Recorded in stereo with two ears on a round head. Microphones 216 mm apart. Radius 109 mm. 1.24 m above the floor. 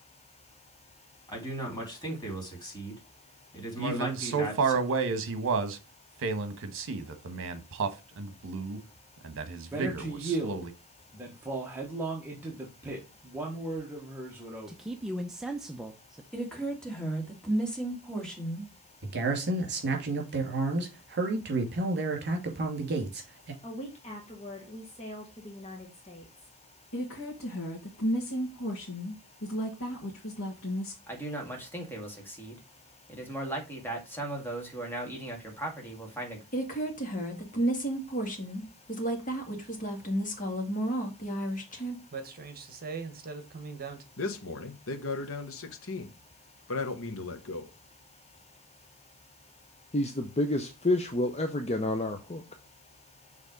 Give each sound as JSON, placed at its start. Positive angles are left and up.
{"t": 1.3, "sound": "a man speaking", "side_deg": 15, "distance_m": 3.0}
{"t": 3.8, "sound": "a man speaking", "side_deg": -60, "distance_m": 1.3}
{"t": 9.7, "sound": "a man speaking", "side_deg": -10, "distance_m": 1.4}
{"t": 14.7, "sound": "a man speaking", "side_deg": 0, "distance_m": 0.7}
{"t": 16.3, "sound": "a woman speaking", "side_deg": 5, "distance_m": 3.0}
{"t": 19.0, "sound": "a man speaking", "side_deg": -45, "distance_m": 2.5}
{"t": 23.6, "sound": "a woman speaking", "side_deg": 30, "distance_m": 1.4}
{"t": 26.9, "sound": "a woman speaking", "side_deg": 65, "distance_m": 1.8}
{"t": 31.1, "sound": "a man speaking", "side_deg": 10, "distance_m": 2.0}
{"t": 36.5, "sound": "a woman speaking", "side_deg": 35, "distance_m": 2.0}
{"t": 42.1, "sound": "a man speaking", "side_deg": -40, "distance_m": 1.5}
{"t": 44.2, "sound": "a man speaking", "side_deg": 60, "distance_m": 1.2}
{"t": 49.9, "sound": "a man speaking", "side_deg": 25, "distance_m": 0.6}